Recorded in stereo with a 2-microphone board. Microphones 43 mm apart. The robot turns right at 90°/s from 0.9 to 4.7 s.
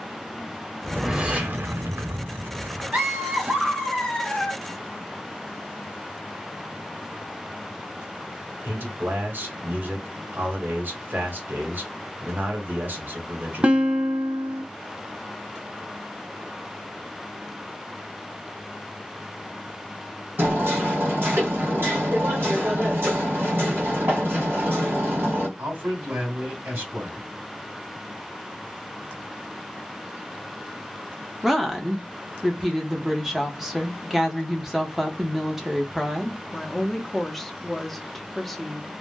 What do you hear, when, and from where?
0.8 s a whoosh: 175° left, 0.7 m; by 2.9 s 5° right, 0.7 m
2.9 s laughter: 85° right, 0.8 m; by 4.6 s 65° left, 0.8 m
8.6 s a man speaking: 50° right (ahead or behind), 1.1 m
13.6 s a guitar: 30° right (ahead or behind), 0.7 m
20.4 s hammering: 60° right (ahead or behind), 1.7 m
25.6 s a man speaking: 60° right (ahead or behind), 2 m
31.4 s a woman speaking: 5° right (ahead or behind), 0.8 m
36.5 s a woman speaking: 5° left (ahead or behind), 0.6 m